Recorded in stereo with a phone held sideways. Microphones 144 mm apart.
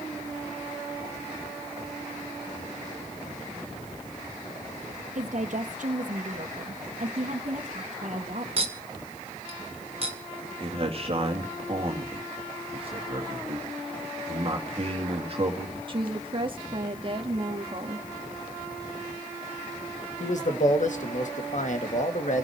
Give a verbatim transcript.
His digestion was mediocre, and he had been attacked by a dog. It has shined on me, he said reverently. In my pain and trouble. She was oppressed by a dead melancholy. He was the boldest and most defiant of all the red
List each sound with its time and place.
5.2 s a woman speaking: 60° right (ahead or behind), 1.7 m
8.6 s a clink: 40° right (ahead or behind), 2.0 m
10.6 s a man speaking: 45° right (ahead or behind), 2 m
15.9 s a woman speaking: 35° right (ahead or behind), 1.6 m
20.2 s a man speaking: 60° left (ahead or behind), 2 m